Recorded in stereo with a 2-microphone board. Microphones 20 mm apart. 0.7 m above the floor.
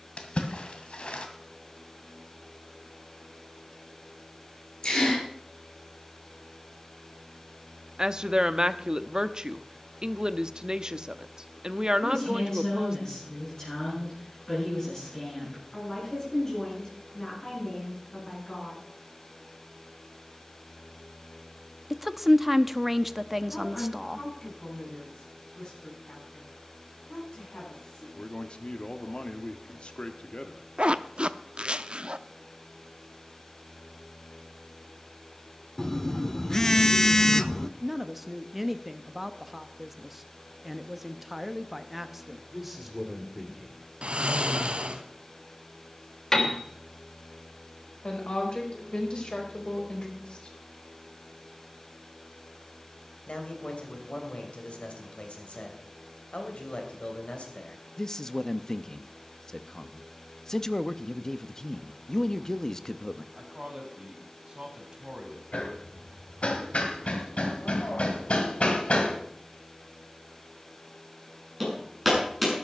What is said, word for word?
As to their immaculate virtue, England is tenacious of it, and we are He was not going to handsome oppose and them. smooth tongued, but he was a scamp. It took some time to arrange the things on the stall. We're going to need all the money we can scrape together. None of us knew anything about the hop business, and it was entirely by accident. This is what I'm thinking. An object of indestructible interest. Now he pointed with one wing to this nesting place and said, "How would you like to build a nest there?" This is what I'm thinking, said Conlon. Since you are working every day for the king, you and your gillies could put... I call it the saltatorial theory.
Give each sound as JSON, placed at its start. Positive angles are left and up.
{"t": 0.2, "sound": "a splash", "side_deg": 65, "distance_m": 2.0}
{"t": 4.8, "sound": "a gasp", "side_deg": 45, "distance_m": 6.0}
{"t": 8.0, "sound": "a woman speaking", "side_deg": -40, "distance_m": 0.8}
{"t": 12.0, "sound": "a woman speaking", "side_deg": 30, "distance_m": 8.5}
{"t": 15.7, "sound": "a woman speaking", "side_deg": 30, "distance_m": 7.5}
{"t": 21.9, "sound": "a woman speaking", "side_deg": -10, "distance_m": 0.7}
{"t": 23.5, "sound": "a woman speaking", "side_deg": 45, "distance_m": 7.5}
{"t": 28.1, "sound": "a man speaking", "side_deg": 60, "distance_m": 1.3}
{"t": 30.8, "sound": "a zipper", "side_deg": -60, "distance_m": 0.6}
{"t": 35.8, "sound": "a phone buzzing", "side_deg": 25, "distance_m": 0.7}
{"t": 37.8, "sound": "a woman speaking", "side_deg": -10, "distance_m": 1.0}
{"t": 42.5, "sound": "a man speaking", "side_deg": 0, "distance_m": 2.5}
{"t": 44.0, "sound": "snoring", "side_deg": -75, "distance_m": 1.4}
{"t": 46.3, "sound": "a piano", "side_deg": 30, "distance_m": 3.0}
{"t": 48.0, "sound": "a woman speaking", "side_deg": 50, "distance_m": 4.0}
{"t": 53.3, "sound": "a man speaking", "side_deg": 80, "distance_m": 3.0}
{"t": 58.0, "sound": "a man speaking", "side_deg": 25, "distance_m": 0.6}
{"t": 63.3, "sound": "a man speaking", "side_deg": -40, "distance_m": 4.5}
{"t": 65.5, "sound": "hammering", "side_deg": 85, "distance_m": 2.5}
{"t": 71.6, "sound": "hammering", "side_deg": 5, "distance_m": 7.5}